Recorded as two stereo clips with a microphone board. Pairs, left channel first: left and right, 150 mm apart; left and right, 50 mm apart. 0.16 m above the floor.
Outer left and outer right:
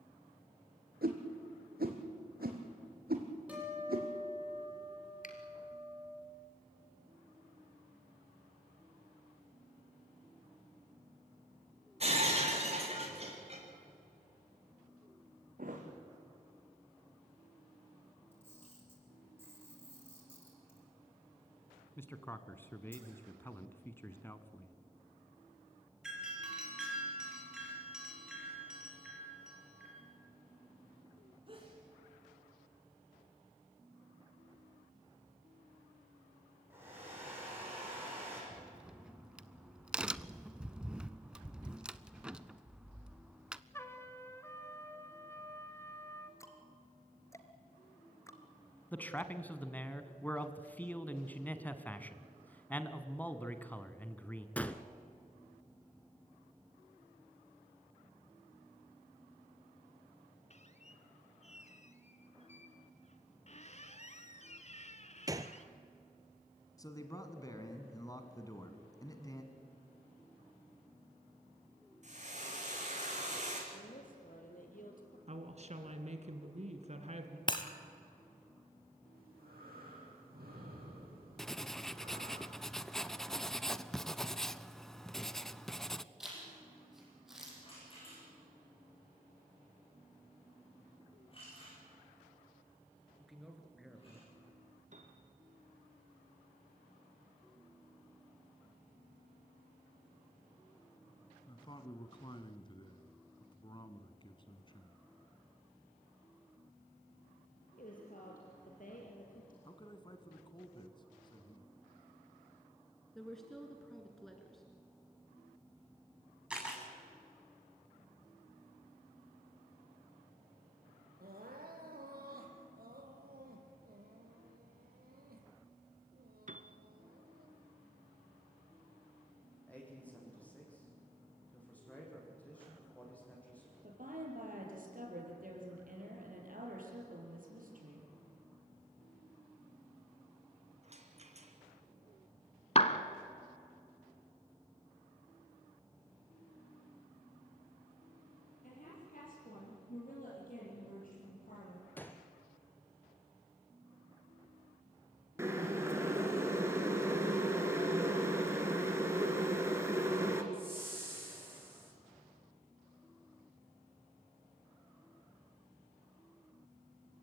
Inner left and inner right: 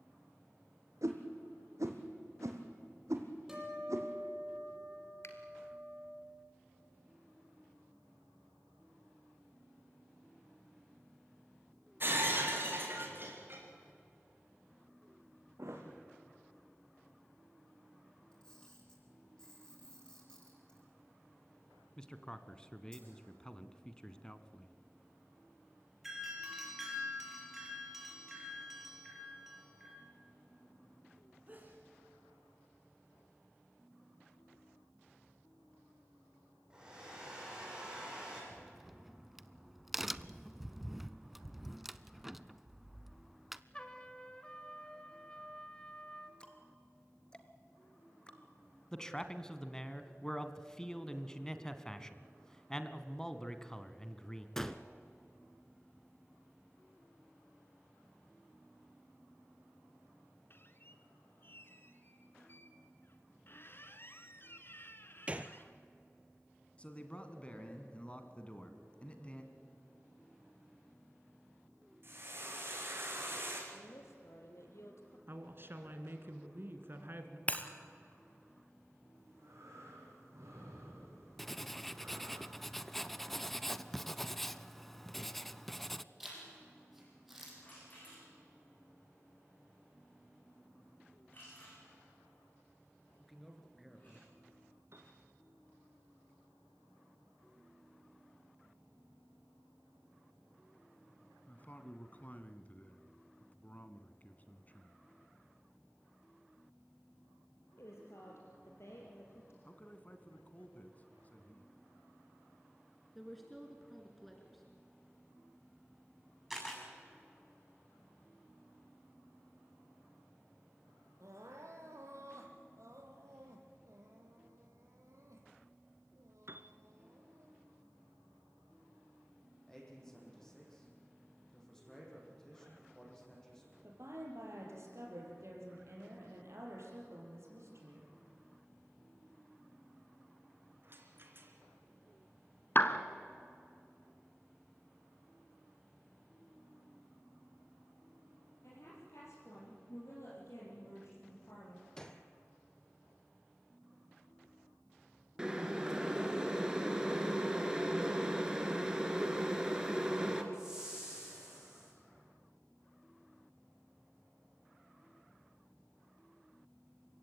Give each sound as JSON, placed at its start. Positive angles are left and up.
{"t": 1.0, "sound": "a whoosh", "side_deg": -85, "distance_m": 2.5}
{"t": 3.5, "sound": "a guitar", "side_deg": -10, "distance_m": 6.5}
{"t": 5.2, "sound": "a finger snap", "side_deg": 60, "distance_m": 2.5}
{"t": 12.0, "sound": "breaking glass", "side_deg": -45, "distance_m": 6.0}
{"t": 15.6, "sound": "a thud", "side_deg": -65, "distance_m": 4.0}
{"t": 18.3, "sound": "a camera shutter", "side_deg": 15, "distance_m": 9.5}
{"t": 22.0, "sound": "a man speaking", "side_deg": 15, "distance_m": 1.2}
{"t": 26.0, "sound": "a doorbell", "side_deg": -5, "distance_m": 5.0}
{"t": 31.5, "sound": "a sneeze", "side_deg": -35, "distance_m": 2.0}
{"t": 36.7, "sound": "a hair dryer", "side_deg": -15, "distance_m": 9.5}
{"t": 38.5, "sound": "a crack", "side_deg": -5, "distance_m": 0.5}
{"t": 43.7, "sound": "a trumpet", "side_deg": 15, "distance_m": 1.4}
{"t": 46.4, "sound": "ticking", "side_deg": 20, "distance_m": 1.4}
{"t": 48.9, "sound": "a man speaking", "side_deg": 10, "distance_m": 1.1}
{"t": 54.6, "sound": "a gunshot", "side_deg": 10, "distance_m": 0.9}
{"t": 60.5, "sound": "a squeak", "side_deg": 50, "distance_m": 1.3}
{"t": 65.3, "sound": "a gunshot", "side_deg": -25, "distance_m": 1.1}
{"t": 66.8, "sound": "a man speaking", "side_deg": 25, "distance_m": 1.7}
{"t": 72.0, "sound": "frying", "side_deg": -50, "distance_m": 4.5}
{"t": 73.7, "sound": "a woman speaking", "side_deg": 60, "distance_m": 4.0}
{"t": 75.3, "sound": "a woman speaking", "side_deg": -45, "distance_m": 2.0}
{"t": 77.5, "sound": "breaking glass", "side_deg": 30, "distance_m": 1.3}
{"t": 79.2, "sound": "breathing", "side_deg": -80, "distance_m": 8.5}
{"t": 81.4, "sound": "writing", "side_deg": 5, "distance_m": 0.6}
{"t": 86.2, "sound": "a zipper", "side_deg": 0, "distance_m": 7.0}
{"t": 87.6, "sound": "a rattle", "side_deg": 40, "distance_m": 9.5}
{"t": 93.2, "sound": "a man speaking", "side_deg": 0, "distance_m": 3.0}
{"t": 94.9, "sound": "a piano", "side_deg": -55, "distance_m": 3.0}
{"t": 101.5, "sound": "a man speaking", "side_deg": 35, "distance_m": 1.2}
{"t": 107.8, "sound": "a woman speaking", "side_deg": 65, "distance_m": 3.5}
{"t": 109.7, "sound": "a man speaking", "side_deg": 30, "distance_m": 1.6}
{"t": 113.2, "sound": "a woman speaking", "side_deg": 5, "distance_m": 2.0}
{"t": 116.5, "sound": "a camera shutter", "side_deg": -5, "distance_m": 8.5}
{"t": 121.2, "sound": "crying", "side_deg": -80, "distance_m": 3.0}
{"t": 126.5, "sound": "a piano", "side_deg": -60, "distance_m": 0.9}
{"t": 129.7, "sound": "a man speaking", "side_deg": 10, "distance_m": 6.5}
{"t": 133.8, "sound": "a woman speaking", "side_deg": -65, "distance_m": 5.5}
{"t": 140.8, "sound": "a rattle", "side_deg": -45, "distance_m": 2.5}
{"t": 142.8, "sound": "a clap", "side_deg": 45, "distance_m": 1.2}
{"t": 148.6, "sound": "a woman speaking", "side_deg": 65, "distance_m": 5.0}
{"t": 152.0, "sound": "a gunshot", "side_deg": 10, "distance_m": 1.4}
{"t": 155.4, "sound": "boiling", "side_deg": -15, "distance_m": 2.0}
{"t": 160.5, "sound": "a whoosh", "side_deg": -15, "distance_m": 4.5}